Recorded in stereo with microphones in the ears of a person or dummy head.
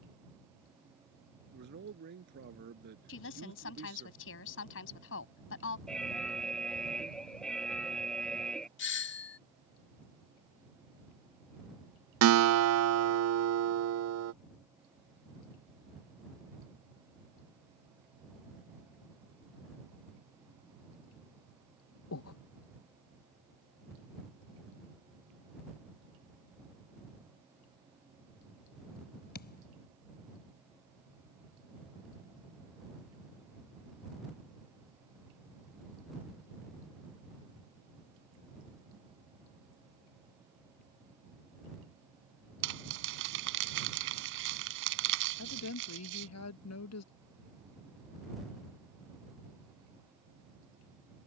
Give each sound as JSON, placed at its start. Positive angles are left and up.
{"t": 1.5, "sound": "a man speaking", "side_deg": -60}
{"t": 3.1, "sound": "a woman speaking", "side_deg": 65}
{"t": 5.9, "sound": "an alarm", "side_deg": 0}
{"t": 8.8, "sound": "a doorbell", "side_deg": 60}
{"t": 12.2, "sound": "a guitar", "side_deg": -75}
{"t": 22.1, "sound": "breathing", "side_deg": 75}
{"t": 29.4, "sound": "a thud", "side_deg": 50}
{"t": 42.6, "sound": "crumpling", "side_deg": -70}
{"t": 45.4, "sound": "a woman speaking", "side_deg": 85}